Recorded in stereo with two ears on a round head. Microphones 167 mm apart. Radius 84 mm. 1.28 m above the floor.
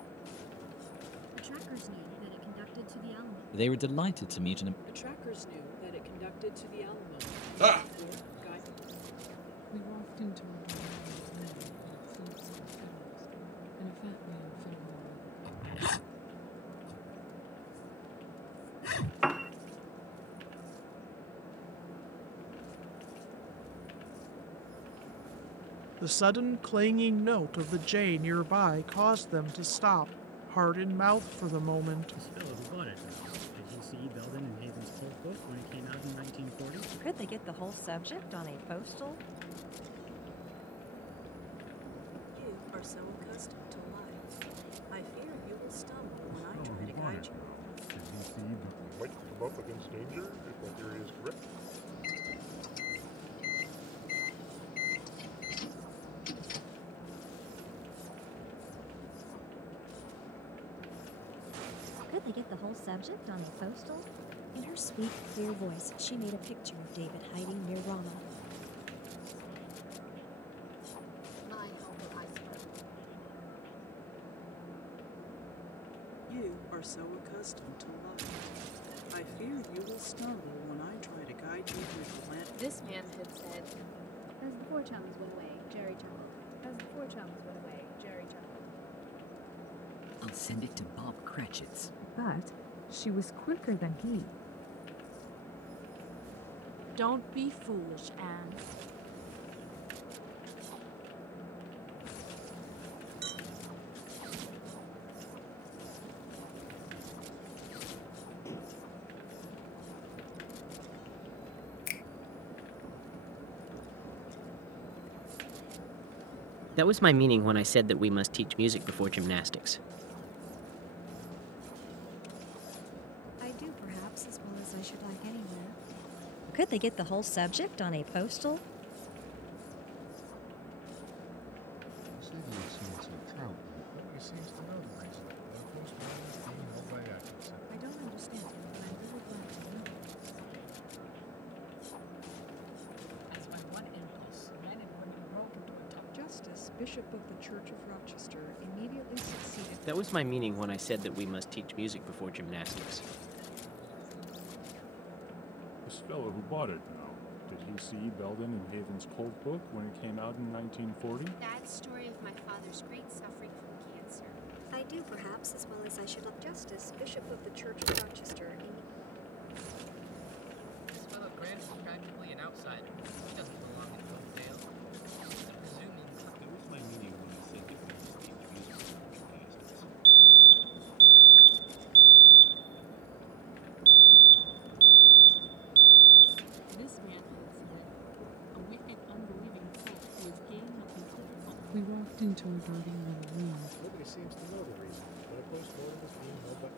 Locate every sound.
1.3 s a woman speaking: 65° right (ahead or behind)
3.5 s a man speaking: 30° left (ahead or behind)
4.8 s a woman speaking: 45° left (ahead or behind)
7.6 s a shout: 40° right (ahead or behind)
9.7 s a woman speaking: 60° left (ahead or behind)
15.4 s a zipper: 75° left (ahead or behind)
19.2 s a piano: centre (ahead or behind)
26.0 s a woman speaking: 65° right (ahead or behind)
32.2 s a man speaking: 45° right (ahead or behind)
36.9 s a woman speaking: 10° left (ahead or behind)
42.3 s a woman speaking: 70° right (ahead or behind)
46.3 s a man speaking: 65° left (ahead or behind)
48.8 s a man speaking: 10° right (ahead or behind)
51.9 s a microwave: 45° left (ahead or behind)
62.0 s a woman speaking: 65° right (ahead or behind)
64.5 s a woman speaking: 35° left (ahead or behind)
71.4 s a woman speaking: 20° left (ahead or behind)
76.3 s a woman speaking: 65° left (ahead or behind)
82.5 s a woman speaking: centre (ahead or behind)
84.4 s a woman speaking: 75° right (ahead or behind)
86.6 s a woman speaking: 10° left (ahead or behind)
90.2 s a man speaking: 80° left
92.2 s a woman speaking: 65° left (ahead or behind)
97.0 s a woman speaking: 85° right
103.2 s a clink: 55° right (ahead or behind)
108.5 s dishes clattering: 15° left (ahead or behind)
111.9 s a finger snap: 50° left (ahead or behind)
116.8 s a man speaking: 70° right (ahead or behind)
123.4 s a woman speaking: 50° left (ahead or behind)
126.5 s a woman speaking: 40° left (ahead or behind)
132.2 s a man speaking: 25° right (ahead or behind)
133.9 s a man speaking: 75° right (ahead or behind)
137.7 s a woman speaking: 55° right (ahead or behind)
143.3 s a man speaking: 85° left
146.1 s a woman speaking: 40° left (ahead or behind)
149.9 s a man speaking: centre (ahead or behind)
155.9 s a man speaking: 25° left (ahead or behind)
161.4 s a woman speaking: 65° right (ahead or behind)
164.7 s a woman speaking: 65° left (ahead or behind)
166.4 s a woman speaking: 55° right (ahead or behind)
167.8 s tearing paper: 55° right (ahead or behind)
170.9 s a man speaking: 75° right (ahead or behind)
176.4 s a man speaking: 40° left (ahead or behind)
180.1 s a fire alarm: 50° right (ahead or behind)
186.7 s a woman speaking: 25° left (ahead or behind)
191.7 s a woman speaking: 60° right (ahead or behind)
193.8 s a man speaking: 45° left (ahead or behind)